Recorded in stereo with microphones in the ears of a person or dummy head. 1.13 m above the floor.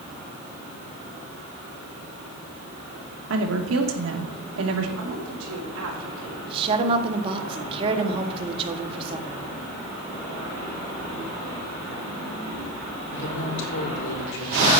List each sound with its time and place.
3.3 s a woman speaking: 75° right (ahead or behind), 2.5 m
5.0 s a woman speaking: 80° right, 4.5 m
6.5 s a woman speaking: 30° right (ahead or behind), 1.9 m
13.1 s a woman speaking: 70° left (ahead or behind), 4.5 m